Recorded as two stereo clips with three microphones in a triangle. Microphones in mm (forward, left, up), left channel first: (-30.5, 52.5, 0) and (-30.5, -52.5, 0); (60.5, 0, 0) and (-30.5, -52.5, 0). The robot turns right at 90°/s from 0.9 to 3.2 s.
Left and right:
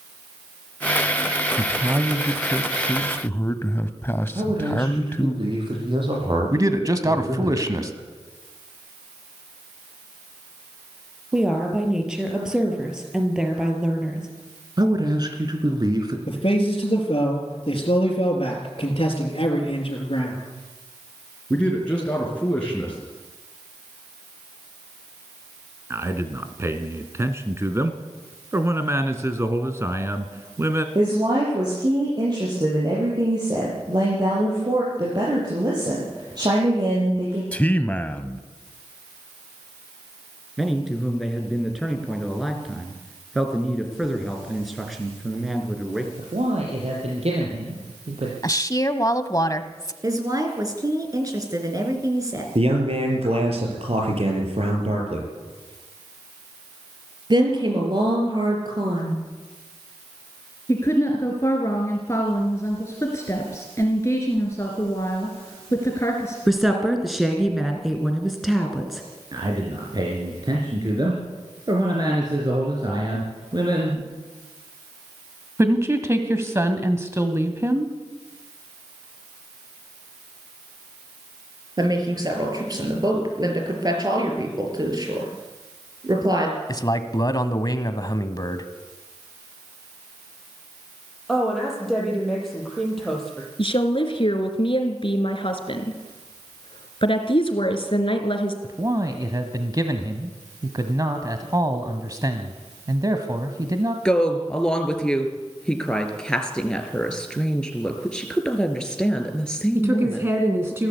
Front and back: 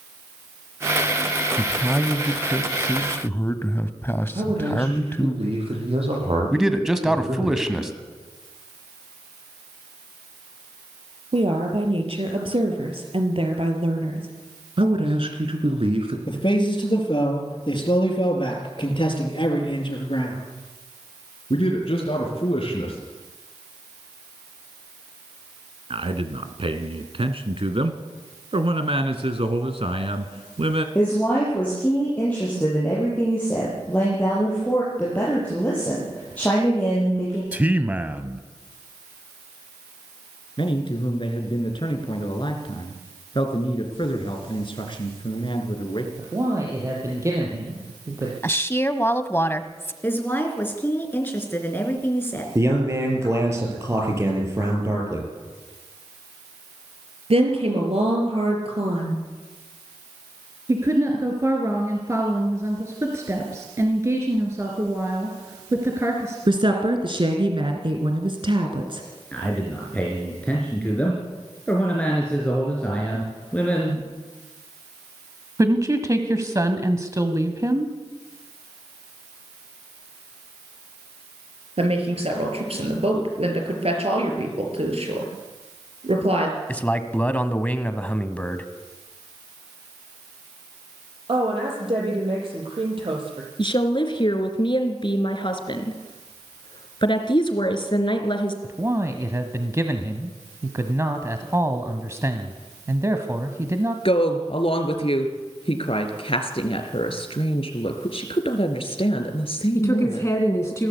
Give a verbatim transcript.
The time of the trip seems to her to have passed I would ask entirely you to too. believe that he has a heart. We did it just out of foolishness. We are by nature observers and thereby learners. I would ask you to believe that With faces to the foe, they slowly fell back, contesting every inch of ground. We did it just out of foolishness. I did not pay any attention to them, for when a man is as old as I am, women... His wife was keenly interested in everything he said, laying down her fork, but better to listen, chiming in and thinking... T-Man. Many to whom they had been the turning point of a lifetime felt the need of further help and instruction from the man who had awaked them. Why it had been given him. But a sheer wall of water. His wife was keenly interested in everything he said. The young man glanced at the clock again and frowned darkly. Then came a long, hard climb. He could not go far wrong in following his uncle's footsteps and engaging himself a while with the carcass. For supper, the Shaggy Man ate one of his tablets. I did not pay any attention to them, for when a man is as old as I am, women... Couldn't you take your son and still leave him? By making several trips in the boat, Linda could fetch all your people to the shore. Replied, It's like blood on the wing of a hummingbird. Oh, and ask Debbie to make some cream toast for you. You shall live here with me and be my husband. But at these words, the knight let his... But why it had been given him, he could not at all understand, and therefore he did not... Go along with you, he cried, casting at her a strange look which she could not understand, and the same He took moment, his head in his two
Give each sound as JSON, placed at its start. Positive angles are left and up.
{"t": 1.6, "sound": "a man speaking", "azimuth_deg": -85, "distance_m": 1.1}
{"t": 4.3, "sound": "a man speaking", "azimuth_deg": -125, "distance_m": 8.5}
{"t": 6.5, "sound": "a man speaking", "azimuth_deg": -65, "distance_m": 1.7}
{"t": 11.3, "sound": "a woman speaking", "azimuth_deg": -175, "distance_m": 4.5}
{"t": 14.8, "sound": "a man speaking", "azimuth_deg": -135, "distance_m": 3.5}
{"t": 16.3, "sound": "a man speaking", "azimuth_deg": 65, "distance_m": 4.0}
{"t": 21.5, "sound": "a man speaking", "azimuth_deg": 15, "distance_m": 4.0}
{"t": 25.9, "sound": "a man speaking", "azimuth_deg": -150, "distance_m": 2.0}
{"t": 30.9, "sound": "a woman speaking", "azimuth_deg": -45, "distance_m": 6.5}
{"t": 37.5, "sound": "a man speaking", "azimuth_deg": 150, "distance_m": 1.1}
{"t": 40.6, "sound": "a man speaking", "azimuth_deg": 0, "distance_m": 4.0}
{"t": 46.2, "sound": "a man speaking", "azimuth_deg": -90, "distance_m": 5.5}
{"t": 48.4, "sound": "a woman speaking", "azimuth_deg": 80, "distance_m": 1.3}
{"t": 50.0, "sound": "a woman speaking", "azimuth_deg": -40, "distance_m": 4.0}
{"t": 52.5, "sound": "a man speaking", "azimuth_deg": -90, "distance_m": 5.5}
{"t": 57.3, "sound": "a woman speaking", "azimuth_deg": -135, "distance_m": 5.5}
{"t": 60.7, "sound": "a woman speaking", "azimuth_deg": 150, "distance_m": 3.0}
{"t": 66.5, "sound": "a woman speaking", "azimuth_deg": 180, "distance_m": 2.5}
{"t": 69.3, "sound": "a man speaking", "azimuth_deg": -45, "distance_m": 4.0}
{"t": 75.6, "sound": "a woman speaking", "azimuth_deg": -130, "distance_m": 1.6}
{"t": 81.8, "sound": "a woman speaking", "azimuth_deg": -140, "distance_m": 5.5}
{"t": 86.7, "sound": "a man speaking", "azimuth_deg": 95, "distance_m": 1.5}
{"t": 91.3, "sound": "a woman speaking", "azimuth_deg": 180, "distance_m": 6.0}
{"t": 93.6, "sound": "a woman speaking", "azimuth_deg": 65, "distance_m": 3.0}
{"t": 98.6, "sound": "a man speaking", "azimuth_deg": -105, "distance_m": 1.4}
{"t": 104.0, "sound": "a woman speaking", "azimuth_deg": 5, "distance_m": 3.0}
{"t": 109.8, "sound": "a woman speaking", "azimuth_deg": -25, "distance_m": 2.5}